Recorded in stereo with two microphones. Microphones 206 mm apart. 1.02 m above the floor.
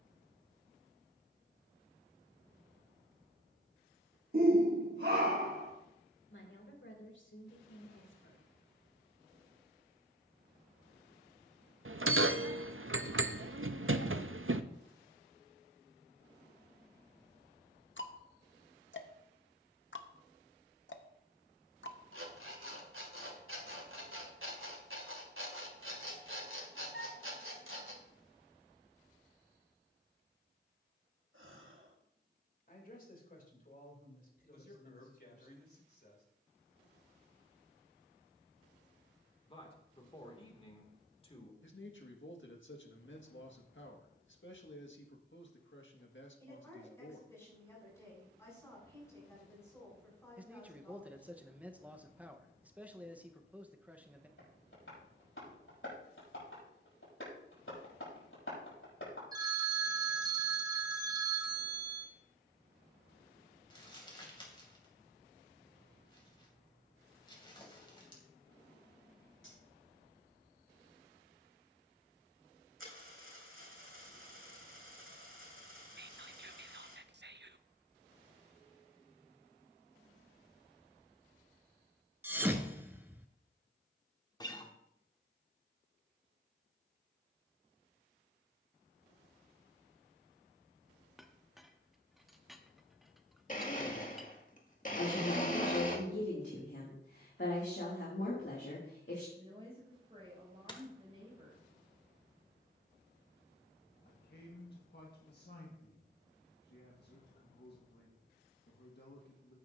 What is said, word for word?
My elder brother soon became expert. I addressed this question to all whom this was your fear of gathering the success. But before evening, too, his nature revolted at such an immense loss of power, especially as he proposed the crushing of vast quantities of ore. In an art exhibition the other day, I saw a painting that had been sold for five thousand dollars. His nature revolted at such an immense loss of power, especially as he proposed the crushing of... I shall have pleasure in giving to him, but I shall have more pleasure if she... The noise of the fray alarmed the neighbors. I came to fight beside thee, she answered composedly, though her delicate lips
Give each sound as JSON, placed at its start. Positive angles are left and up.
{"t": 4.3, "sound": "a shout", "side_deg": -45, "distance_m": 0.9}
{"t": 6.3, "sound": "a woman speaking", "side_deg": 65, "distance_m": 3.0}
{"t": 11.8, "sound": "a bell", "side_deg": -80, "distance_m": 0.5}
{"t": 18.0, "sound": "ticking", "side_deg": 65, "distance_m": 1.0}
{"t": 22.1, "sound": "an alarm clock", "side_deg": -80, "distance_m": 2.5}
{"t": 26.9, "sound": "a flute", "side_deg": 60, "distance_m": 2.5}
{"t": 31.3, "sound": "a gasp", "side_deg": -75, "distance_m": 1.6}
{"t": 32.7, "sound": "a man speaking", "side_deg": 45, "distance_m": 3.0}
{"t": 34.5, "sound": "a man speaking", "side_deg": 50, "distance_m": 3.5}
{"t": 39.4, "sound": "a man speaking", "side_deg": 25, "distance_m": 2.5}
{"t": 41.6, "sound": "a man speaking", "side_deg": 65, "distance_m": 1.7}
{"t": 46.4, "sound": "a woman speaking", "side_deg": 10, "distance_m": 7.0}
{"t": 50.4, "sound": "a man speaking", "side_deg": -5, "distance_m": 1.0}
{"t": 54.4, "sound": "tapping", "side_deg": 75, "distance_m": 6.5}
{"t": 59.3, "sound": "a phone ringing", "side_deg": -20, "distance_m": 1.1}
{"t": 63.7, "sound": "crumpling", "side_deg": 20, "distance_m": 3.0}
{"t": 69.4, "sound": "cutlery clinking", "side_deg": 80, "distance_m": 6.0}
{"t": 72.8, "sound": "a dropped coin", "side_deg": -75, "distance_m": 4.0}
{"t": 76.0, "sound": "whispering", "side_deg": -60, "distance_m": 0.6}
{"t": 82.2, "sound": "a thud", "side_deg": -10, "distance_m": 1.0}
{"t": 84.4, "sound": "a guitar", "side_deg": 20, "distance_m": 1.1}
{"t": 91.2, "sound": "a clink", "side_deg": 0, "distance_m": 0.9}
{"t": 93.5, "sound": "a blender", "side_deg": 40, "distance_m": 2.0}
{"t": 95.0, "sound": "a woman speaking", "side_deg": 60, "distance_m": 2.5}
{"t": 99.4, "sound": "a woman speaking", "side_deg": -30, "distance_m": 7.0}
{"t": 100.7, "sound": "a dropped coin", "side_deg": 25, "distance_m": 1.1}
{"t": 104.0, "sound": "a man speaking", "side_deg": 55, "distance_m": 1.6}